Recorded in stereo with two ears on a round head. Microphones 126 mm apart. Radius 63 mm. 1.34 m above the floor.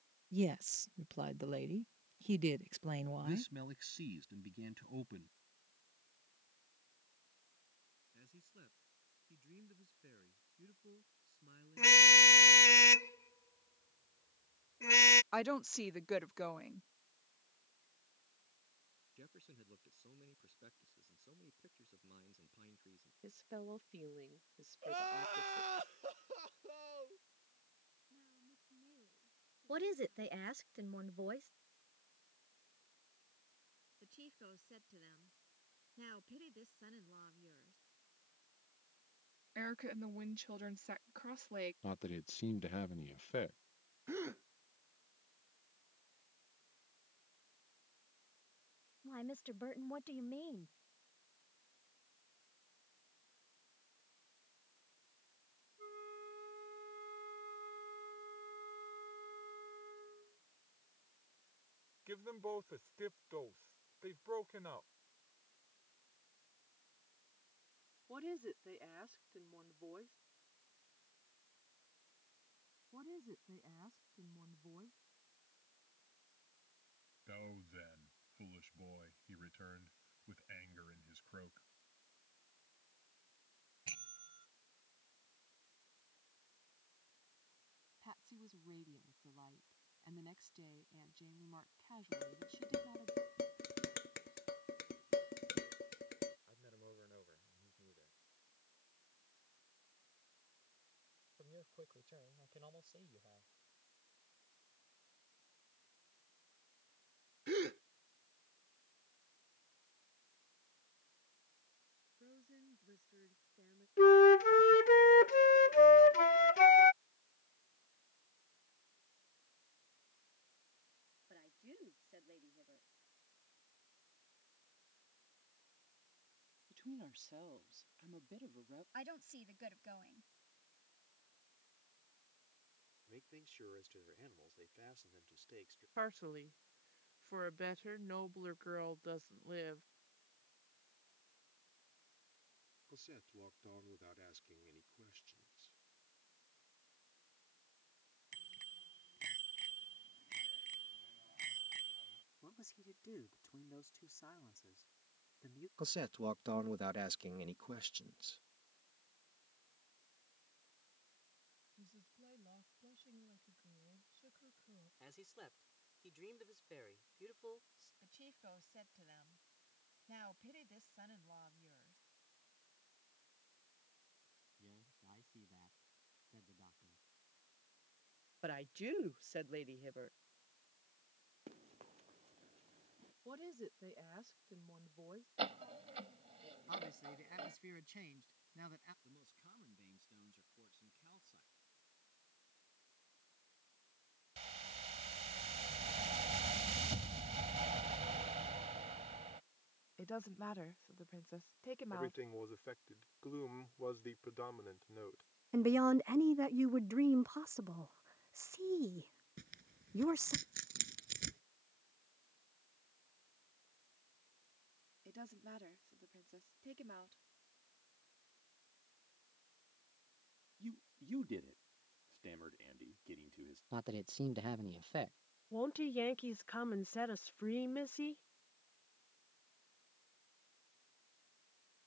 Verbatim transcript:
"Yes," replied the lady. He did explain why. This Melick seized and began to open. As he slept, he dreamed of his fairy, beautiful, smiling. I don't see the good of going. Jefferson had looked at so many prospectuses and so many pictures of mines and pine trees. And his fellow feeling was for the opposite. What is it? They asked in one voice. The chief ghost said to them, "Now pity this son-in-law of yours." Erica and the Wind Children sat cross-legged. Not that it seemed to have any effect. Why, Mister Burton, what do you mean? Give them both a stiff dose. They've broken up. What is it? They asked in one voice. What is it? They asked in one voice. Go then, foolish boy, he returned, with anger in his croak. Patsy was radiant with delight, and the next day Aunt Jane remarked casually that she did not agree. I've met him over and over, and he's neither. From your quick return, I can almost say you have. Frozen, blistered, famished. But I do, said Lady Hibbert. Between ourselves, I'm a bit of a rep. I don't see the good of going. To make things sure as to their animals, they fasten them to stakes. Partially. For a better, nobler girl doesn't live. Cosette walked on without asking any questions. What was he to do between those two silences? The mute Cosette walked on without asking any questions. Missus Blaylock, blushing like a girl, shook her curl. As he slept, he dreamed of his fairy, beautiful. The chief ghost said to them, "Now pity this son-in-law of yours." Yes, I see that, said the doctor. But I do, said Lady Hibbert. What is it? They asked in one voice. Obviously, the atmosphere had changed now that the most common vein stones are quartz and calcite. It doesn't matter, said the princess. Take him out. Everything was affected. Gloom was the predominant note. And beyond any that you would dream possible, see, your son. It doesn't matter, said the princess. Take him out. You, you did it, stammered Andy, getting to his... Not that it seemed to have any effect. Won't you Yankees come and set us free, Missy?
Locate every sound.
0.3 s a woman speaking: 55° right (ahead or behind)
3.2 s a man speaking: 75° right (ahead or behind)
8.1 s a man speaking: 70° right (ahead or behind)
11.8 s a car horn: 20° left (ahead or behind)
15.3 s a woman speaking: centre (ahead or behind)
19.2 s a man speaking: 50° right (ahead or behind)
23.2 s a woman speaking: 55° right (ahead or behind)
24.8 s crying: 50° right (ahead or behind)
28.1 s a woman speaking: 55° right (ahead or behind)
29.7 s a woman speaking: 80° right
34.0 s a woman speaking: 60° right (ahead or behind)
39.5 s a woman speaking: 65° right (ahead or behind)
41.8 s a man speaking: 50° left (ahead or behind)
44.1 s a gasp: 20° right (ahead or behind)
49.0 s a woman speaking: 15° left (ahead or behind)
55.8 s a flute: 80° right
62.1 s a man speaking: 20° right (ahead or behind)
68.1 s a woman speaking: 10° right (ahead or behind)
72.9 s a woman speaking: 25° right (ahead or behind)
77.3 s a man speaking: 85° right
83.9 s a bell: 35° right (ahead or behind)
88.0 s a woman speaking: 30° right (ahead or behind)
92.1 s dishes clattering: 70° left (ahead or behind)
96.5 s a man speaking: 90° right
101.4 s a man speaking: 40° right (ahead or behind)
107.5 s a gasp: 80° right
112.2 s a woman speaking: 85° right
114.0 s a flute: 60° left (ahead or behind)
121.3 s a woman speaking: 70° right (ahead or behind)
126.7 s a woman speaking: 55° right (ahead or behind)
128.9 s a woman speaking: 65° right (ahead or behind)
133.1 s a man speaking: 55° right (ahead or behind)
136.0 s a woman speaking: 75° right (ahead or behind)
142.9 s a man speaking: 65° right (ahead or behind)
148.3 s a bicycle bell: 65° right (ahead or behind)
152.4 s a man speaking: 20° left (ahead or behind)
155.8 s a man speaking: 35° right (ahead or behind)
161.8 s a woman speaking: 65° right (ahead or behind)
165.0 s a man speaking: centre (ahead or behind)
168.0 s a woman speaking: 60° right (ahead or behind)
174.6 s a man speaking: 45° right (ahead or behind)
178.4 s a woman speaking: 50° right (ahead or behind)
181.5 s running footsteps: 45° right (ahead or behind)
183.2 s a woman speaking: 30° right (ahead or behind)
185.4 s a door slam: 40° right (ahead or behind)
186.7 s a man speaking: 70° right (ahead or behind)
189.0 s a man speaking: 60° right (ahead or behind)
194.4 s a whoosh: 50° right (ahead or behind)
200.0 s a woman speaking: 15° left (ahead or behind)
201.9 s a man speaking: 15° left (ahead or behind)
205.5 s a woman speaking: 20° right (ahead or behind)
209.4 s tearing paper: 70° right (ahead or behind)
215.1 s a woman speaking: 70° right (ahead or behind)
220.6 s a man speaking: 45° right (ahead or behind)
223.7 s a man speaking: 35° right (ahead or behind)
225.5 s a woman speaking: 15° left (ahead or behind)